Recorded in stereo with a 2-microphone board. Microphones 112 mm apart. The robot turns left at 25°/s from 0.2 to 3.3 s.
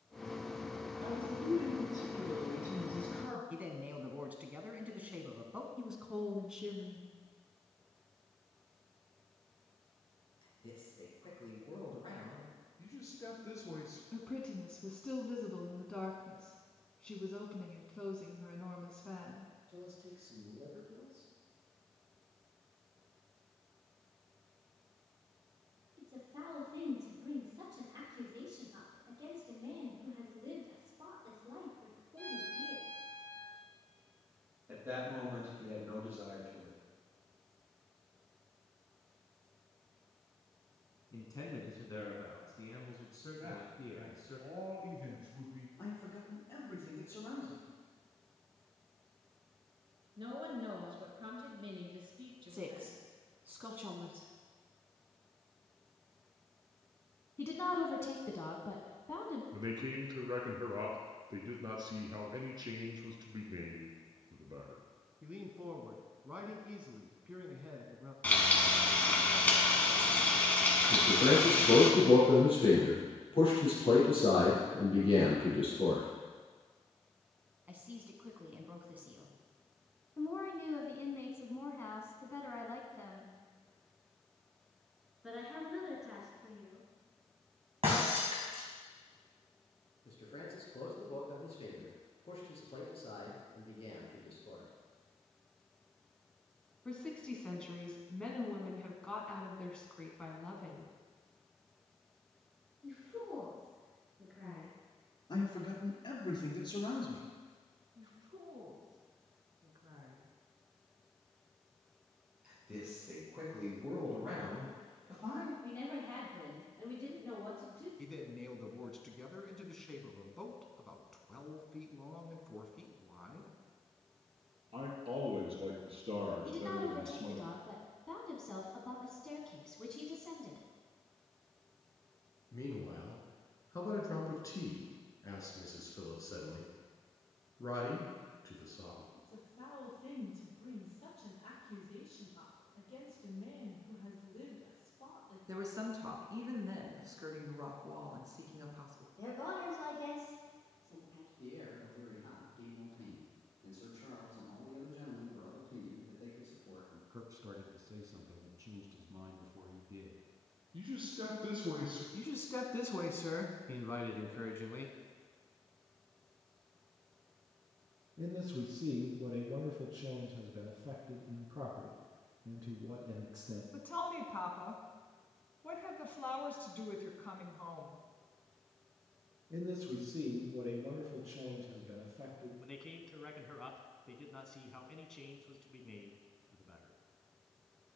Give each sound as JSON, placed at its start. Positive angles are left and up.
{"t": 1.0, "sound": "a woman speaking", "azimuth_deg": 65, "distance_m": 2.5}
{"t": 3.5, "sound": "a man speaking", "side_deg": -15, "distance_m": 1.0}
{"t": 5.8, "sound": "a woman speaking", "side_deg": -5, "distance_m": 1.2}
{"t": 10.4, "sound": "a man speaking", "side_deg": 45, "distance_m": 3.0}
{"t": 12.8, "sound": "a man speaking", "side_deg": 30, "distance_m": 2.0}
{"t": 14.1, "sound": "a woman speaking", "side_deg": 10, "distance_m": 1.1}
{"t": 19.7, "sound": "a man speaking", "side_deg": -25, "distance_m": 3.5}
{"t": 26.0, "sound": "a woman speaking", "side_deg": -35, "distance_m": 4.0}
{"t": 32.2, "sound": "a violin", "side_deg": 15, "distance_m": 1.1}
{"t": 34.7, "sound": "a man speaking", "side_deg": -20, "distance_m": 5.0}
{"t": 41.1, "sound": "a man speaking", "side_deg": 35, "distance_m": 1.2}
{"t": 43.4, "sound": "a man speaking", "side_deg": -45, "distance_m": 3.5}
{"t": 45.8, "sound": "a man speaking", "side_deg": 25, "distance_m": 4.0}
{"t": 50.2, "sound": "a woman speaking", "side_deg": -45, "distance_m": 2.0}
{"t": 52.5, "sound": "a woman speaking", "side_deg": -15, "distance_m": 1.1}
{"t": 57.4, "sound": "a woman speaking", "side_deg": 25, "distance_m": 1.1}
{"t": 59.5, "sound": "a man speaking", "side_deg": -40, "distance_m": 1.7}
{"t": 65.2, "sound": "a man speaking", "side_deg": -10, "distance_m": 1.0}
{"t": 68.2, "sound": "frying", "side_deg": 15, "distance_m": 1.3}
{"t": 70.9, "sound": "a man speaking", "side_deg": 50, "distance_m": 4.0}
{"t": 77.7, "sound": "a woman speaking", "side_deg": -15, "distance_m": 1.4}
{"t": 80.2, "sound": "a woman speaking", "side_deg": 25, "distance_m": 1.3}
{"t": 85.2, "sound": "a woman speaking", "side_deg": -5, "distance_m": 1.7}
{"t": 87.8, "sound": "breaking glass", "side_deg": -55, "distance_m": 3.0}
{"t": 90.0, "sound": "a man speaking", "side_deg": 60, "distance_m": 3.5}
{"t": 96.8, "sound": "a woman speaking", "side_deg": 10, "distance_m": 1.6}
{"t": 102.8, "sound": "a woman speaking", "side_deg": -5, "distance_m": 2.5}
{"t": 105.3, "sound": "a man speaking", "side_deg": 45, "distance_m": 2.5}
{"t": 108.0, "sound": "a woman speaking", "side_deg": -35, "distance_m": 1.8}
{"t": 112.4, "sound": "a man speaking", "side_deg": -10, "distance_m": 3.5}
{"t": 115.6, "sound": "a woman speaking", "side_deg": 20, "distance_m": 4.5}
{"t": 118.0, "sound": "a man speaking", "side_deg": 5, "distance_m": 1.3}
{"t": 124.7, "sound": "a man speaking", "side_deg": -60, "distance_m": 2.0}
{"t": 126.5, "sound": "a woman speaking", "side_deg": 5, "distance_m": 1.5}
{"t": 132.5, "sound": "a man speaking", "side_deg": 30, "distance_m": 2.0}
{"t": 139.1, "sound": "a woman speaking", "side_deg": 65, "distance_m": 4.0}
{"t": 145.5, "sound": "a woman speaking", "side_deg": -30, "distance_m": 1.7}
{"t": 149.2, "sound": "a woman speaking", "side_deg": 30, "distance_m": 4.0}
{"t": 151.4, "sound": "a man speaking", "side_deg": 75, "distance_m": 4.5}
{"t": 157.1, "sound": "a man speaking", "side_deg": -30, "distance_m": 1.4}
{"t": 160.7, "sound": "a man speaking", "side_deg": -50, "distance_m": 2.0}
{"t": 162.1, "sound": "a man speaking", "side_deg": 20, "distance_m": 1.1}
{"t": 168.2, "sound": "a man speaking", "side_deg": -35, "distance_m": 1.4}
{"t": 173.7, "sound": "a woman speaking", "side_deg": 15, "distance_m": 1.2}
{"t": 179.5, "sound": "a man speaking", "side_deg": -25, "distance_m": 3.0}
{"t": 182.6, "sound": "a man speaking", "side_deg": 5, "distance_m": 1.0}